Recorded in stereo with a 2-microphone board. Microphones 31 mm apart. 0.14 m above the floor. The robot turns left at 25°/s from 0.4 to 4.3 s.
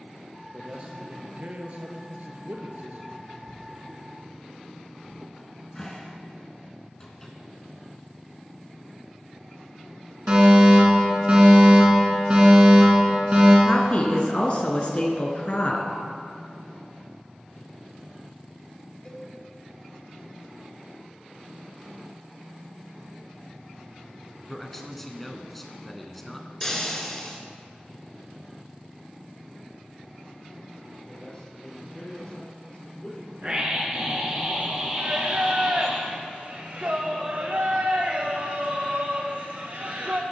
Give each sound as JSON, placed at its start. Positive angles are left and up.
{"t": 0.5, "sound": "a man speaking", "azimuth_deg": -30, "distance_m": 2.0}
{"t": 3.5, "sound": "writing", "side_deg": -20, "distance_m": 1.3}
{"t": 5.4, "sound": "a cupboard door", "side_deg": 20, "distance_m": 1.8}
{"t": 10.3, "sound": "a fire alarm", "side_deg": -30, "distance_m": 2.5}
{"t": 13.7, "sound": "a woman speaking", "side_deg": 40, "distance_m": 1.4}
{"t": 19.1, "sound": "a cowbell", "side_deg": 20, "distance_m": 1.3}
{"t": 24.5, "sound": "a man speaking", "side_deg": 10, "distance_m": 1.2}
{"t": 26.6, "sound": "frying", "side_deg": 15, "distance_m": 1.5}
{"t": 31.1, "sound": "a man speaking", "side_deg": 30, "distance_m": 3.5}
{"t": 33.4, "sound": "a scream", "side_deg": -30, "distance_m": 1.5}
{"t": 35.0, "sound": "singing", "side_deg": -45, "distance_m": 1.8}